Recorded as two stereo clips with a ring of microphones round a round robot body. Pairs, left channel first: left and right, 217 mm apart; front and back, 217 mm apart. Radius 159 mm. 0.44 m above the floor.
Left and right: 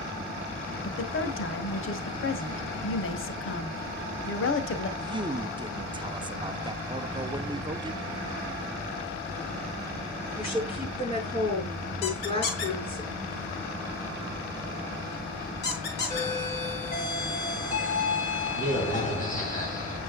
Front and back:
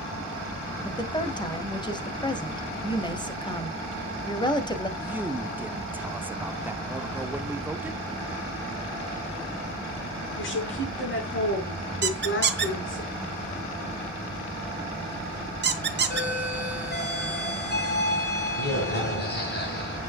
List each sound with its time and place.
0.8 s a woman speaking: 70° left, 2 m
5.0 s a man speaking: 110° right, 0.7 m
10.4 s a woman speaking: 25° left, 7.5 m
12.0 s a squeak: 140° left, 1.7 m
16.1 s a doorbell: 35° left, 6 m